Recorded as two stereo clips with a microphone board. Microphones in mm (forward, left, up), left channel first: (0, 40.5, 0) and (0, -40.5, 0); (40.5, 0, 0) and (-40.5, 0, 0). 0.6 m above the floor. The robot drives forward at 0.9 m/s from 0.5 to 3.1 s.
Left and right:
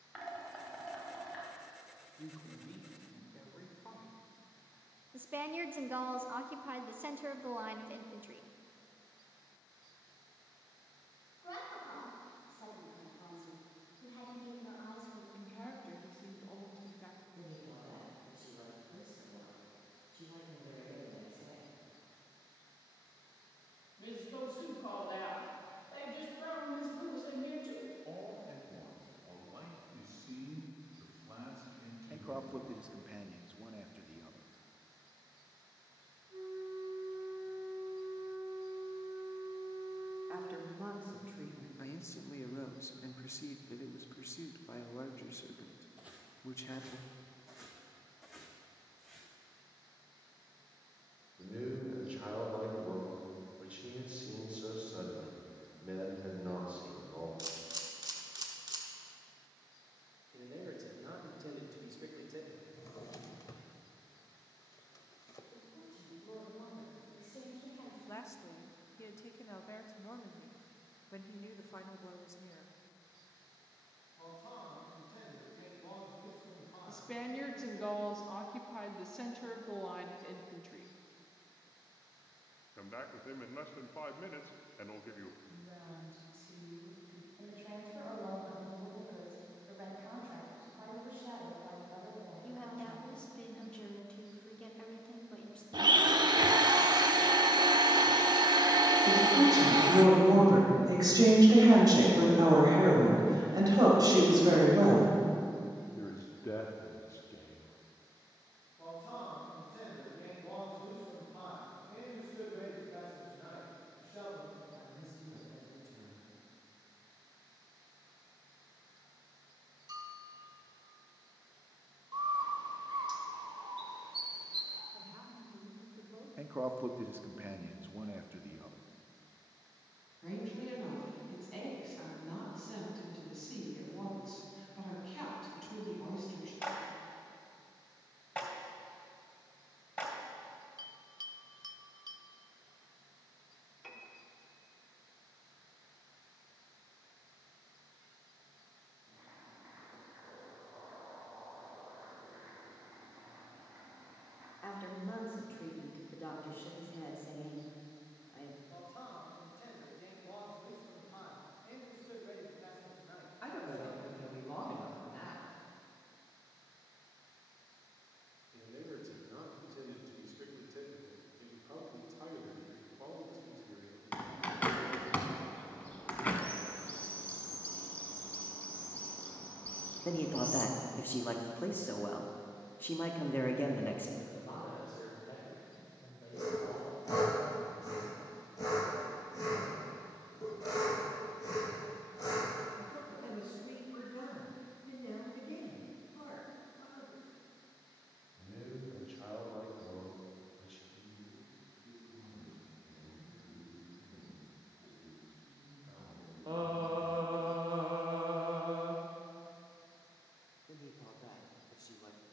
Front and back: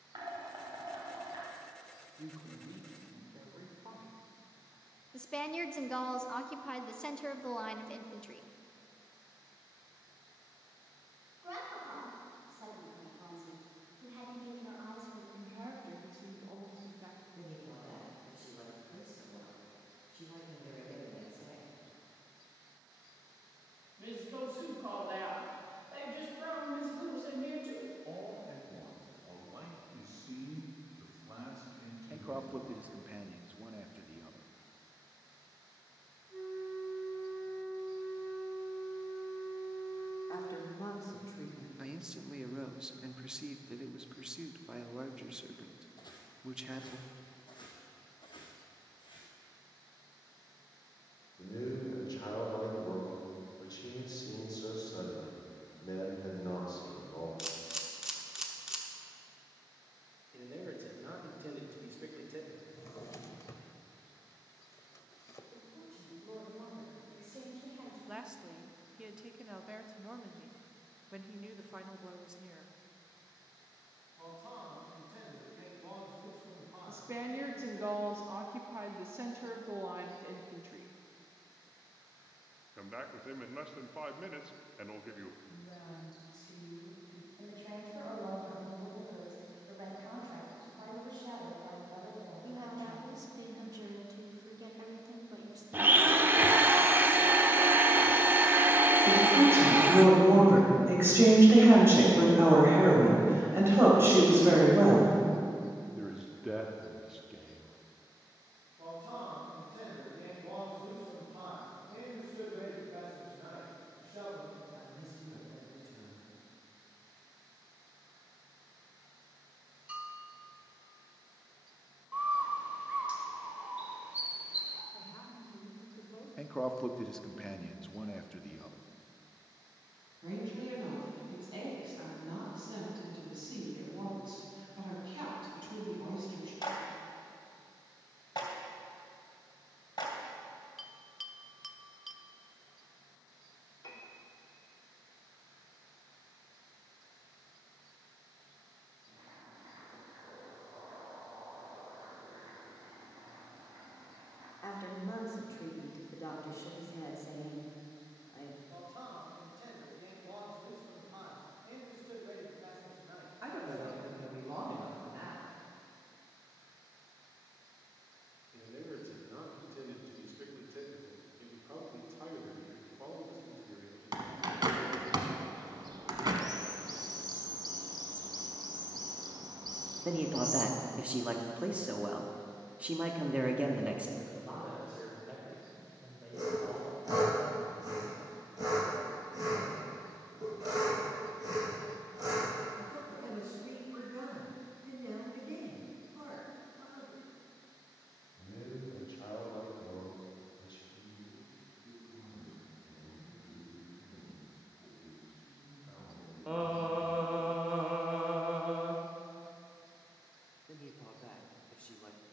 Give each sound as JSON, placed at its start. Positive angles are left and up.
{"t": 0.1, "sound": "dishes clattering", "azimuth_deg": 180, "distance_m": 2.0}
{"t": 2.2, "sound": "a woman speaking", "azimuth_deg": 145, "distance_m": 0.9}
{"t": 5.1, "sound": "a woman speaking", "azimuth_deg": -70, "distance_m": 0.6}
{"t": 11.4, "sound": "a woman speaking", "azimuth_deg": 135, "distance_m": 3.5}
{"t": 15.3, "sound": "a woman speaking", "azimuth_deg": 160, "distance_m": 0.9}
{"t": 17.4, "sound": "a man speaking", "azimuth_deg": -105, "distance_m": 3.5}
{"t": 24.0, "sound": "a woman speaking", "azimuth_deg": 125, "distance_m": 4.0}
{"t": 28.1, "sound": "a man speaking", "azimuth_deg": -140, "distance_m": 2.5}
{"t": 32.1, "sound": "a man speaking", "azimuth_deg": -145, "distance_m": 0.6}
{"t": 36.3, "sound": "a flute", "azimuth_deg": -100, "distance_m": 1.9}
{"t": 40.3, "sound": "a woman speaking", "azimuth_deg": -30, "distance_m": 1.4}
{"t": 41.8, "sound": "a man speaking", "azimuth_deg": 105, "distance_m": 0.6}
{"t": 46.0, "sound": "footsteps", "azimuth_deg": -20, "distance_m": 1.3}
{"t": 51.4, "sound": "a man speaking", "azimuth_deg": -15, "distance_m": 2.0}
{"t": 57.4, "sound": "a camera shutter", "azimuth_deg": -100, "distance_m": 1.1}
{"t": 60.3, "sound": "a man speaking", "azimuth_deg": -125, "distance_m": 1.7}
{"t": 62.7, "sound": "a drawer", "azimuth_deg": 45, "distance_m": 0.7}
{"t": 65.5, "sound": "a woman speaking", "azimuth_deg": 130, "distance_m": 1.9}
{"t": 68.1, "sound": "a woman speaking", "azimuth_deg": 105, "distance_m": 0.7}
{"t": 74.2, "sound": "a man speaking", "azimuth_deg": 115, "distance_m": 3.5}
{"t": 76.9, "sound": "a woman speaking", "azimuth_deg": 165, "distance_m": 0.6}
{"t": 82.8, "sound": "a man speaking", "azimuth_deg": 110, "distance_m": 0.6}
{"t": 85.5, "sound": "a woman speaking", "azimuth_deg": -30, "distance_m": 2.5}
{"t": 87.4, "sound": "a woman speaking", "azimuth_deg": -155, "distance_m": 4.0}
{"t": 92.4, "sound": "a woman speaking", "azimuth_deg": 165, "distance_m": 1.6}
{"t": 95.7, "sound": "a blender", "azimuth_deg": -115, "distance_m": 0.6}
{"t": 99.1, "sound": "a woman speaking", "azimuth_deg": -125, "distance_m": 3.0}
{"t": 106.0, "sound": "a man speaking", "azimuth_deg": 100, "distance_m": 0.7}
{"t": 108.8, "sound": "a man speaking", "azimuth_deg": 175, "distance_m": 3.5}
{"t": 114.7, "sound": "a man speaking", "azimuth_deg": -140, "distance_m": 4.5}
{"t": 119.9, "sound": "a bell", "azimuth_deg": -110, "distance_m": 1.0}
{"t": 122.1, "sound": "a bird", "azimuth_deg": -110, "distance_m": 1.5}
{"t": 124.9, "sound": "a woman speaking", "azimuth_deg": -45, "distance_m": 1.8}
{"t": 126.4, "sound": "a man speaking", "azimuth_deg": -75, "distance_m": 0.6}
{"t": 130.2, "sound": "a woman speaking", "azimuth_deg": 175, "distance_m": 4.5}
{"t": 136.6, "sound": "a clap", "azimuth_deg": 20, "distance_m": 2.5}
{"t": 140.8, "sound": "a bell", "azimuth_deg": -95, "distance_m": 0.5}
{"t": 143.8, "sound": "a piano", "azimuth_deg": 0, "distance_m": 1.7}
{"t": 149.1, "sound": "boiling", "azimuth_deg": -160, "distance_m": 3.5}
{"t": 154.6, "sound": "a woman speaking", "azimuth_deg": 35, "distance_m": 1.9}
{"t": 158.7, "sound": "a man speaking", "azimuth_deg": 150, "distance_m": 2.5}
{"t": 163.4, "sound": "a man speaking", "azimuth_deg": 155, "distance_m": 1.7}
{"t": 168.5, "sound": "a man speaking", "azimuth_deg": -130, "distance_m": 1.9}
{"t": 174.1, "sound": "a bird", "azimuth_deg": 160, "distance_m": 0.9}
{"t": 180.1, "sound": "a man speaking", "azimuth_deg": 125, "distance_m": 0.9}
{"t": 184.2, "sound": "a man speaking", "azimuth_deg": 105, "distance_m": 1.8}
{"t": 186.3, "sound": "sawing", "azimuth_deg": 140, "distance_m": 4.5}
{"t": 192.8, "sound": "a man speaking", "azimuth_deg": 120, "distance_m": 4.5}
{"t": 198.4, "sound": "a man speaking", "azimuth_deg": 0, "distance_m": 3.0}
{"t": 200.9, "sound": "a man speaking", "azimuth_deg": -90, "distance_m": 3.5}
{"t": 206.5, "sound": "singing", "azimuth_deg": -100, "distance_m": 1.2}
{"t": 210.7, "sound": "a man speaking", "azimuth_deg": 70, "distance_m": 1.1}